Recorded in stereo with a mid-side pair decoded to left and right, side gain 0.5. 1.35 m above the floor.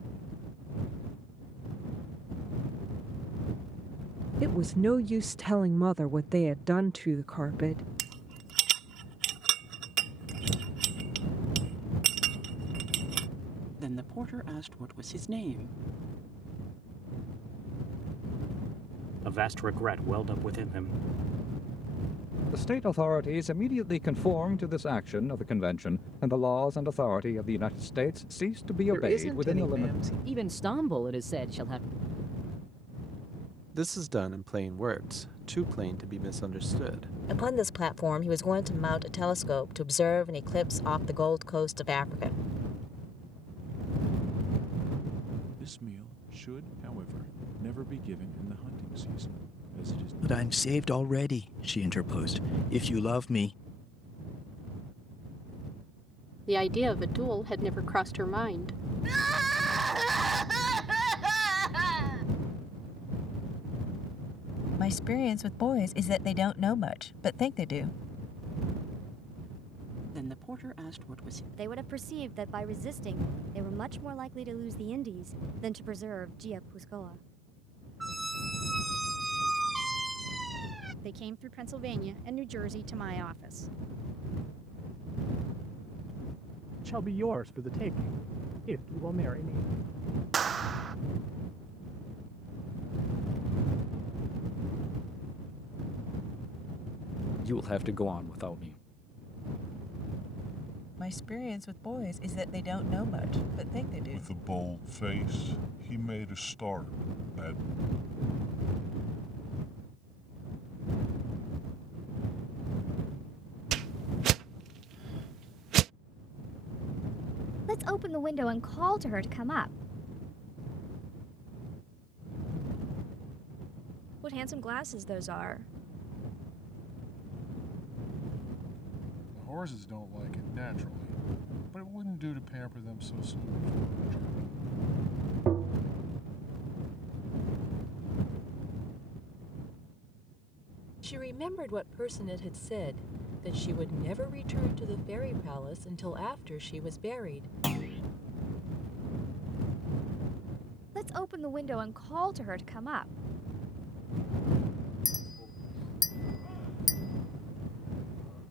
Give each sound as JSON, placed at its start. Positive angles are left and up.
{"t": 4.4, "sound": "a woman speaking", "azimuth_deg": -15}
{"t": 8.0, "sound": "a rattle", "azimuth_deg": -65}
{"t": 13.8, "sound": "a woman speaking", "azimuth_deg": -20}
{"t": 19.2, "sound": "a man speaking", "azimuth_deg": -65}
{"t": 22.5, "sound": "a man speaking", "azimuth_deg": 35}
{"t": 28.9, "sound": "a woman speaking", "azimuth_deg": -30}
{"t": 30.2, "sound": "a man speaking", "azimuth_deg": -10}
{"t": 33.7, "sound": "a man speaking", "azimuth_deg": -25}
{"t": 37.3, "sound": "a woman speaking", "azimuth_deg": 45}
{"t": 45.6, "sound": "a man speaking", "azimuth_deg": -45}
{"t": 50.2, "sound": "a man speaking", "azimuth_deg": 30}
{"t": 56.5, "sound": "a woman speaking", "azimuth_deg": 0}
{"t": 59.0, "sound": "crying", "azimuth_deg": -20}
{"t": 64.8, "sound": "a woman speaking", "azimuth_deg": 55}
{"t": 70.1, "sound": "a woman speaking", "azimuth_deg": -15}
{"t": 71.5, "sound": "a woman speaking", "azimuth_deg": -50}
{"t": 78.0, "sound": "a squeak", "azimuth_deg": -5}
{"t": 81.0, "sound": "a woman speaking", "azimuth_deg": -60}
{"t": 86.8, "sound": "a woman speaking", "azimuth_deg": -20}
{"t": 90.3, "sound": "a clap", "azimuth_deg": -40}
{"t": 97.4, "sound": "a man speaking", "azimuth_deg": 25}
{"t": 101.0, "sound": "a woman speaking", "azimuth_deg": 20}
{"t": 104.1, "sound": "a man speaking", "azimuth_deg": 15}
{"t": 113.7, "sound": "a whoosh", "azimuth_deg": -65}
{"t": 117.7, "sound": "a woman speaking", "azimuth_deg": 10}
{"t": 124.2, "sound": "a woman speaking", "azimuth_deg": -65}
{"t": 129.3, "sound": "a man speaking", "azimuth_deg": 15}
{"t": 135.5, "sound": "tapping", "azimuth_deg": -50}
{"t": 141.0, "sound": "a woman speaking", "azimuth_deg": 10}
{"t": 147.6, "sound": "a clunk", "azimuth_deg": 15}
{"t": 150.9, "sound": "a woman speaking", "azimuth_deg": -20}
{"t": 155.1, "sound": "a clink", "azimuth_deg": 30}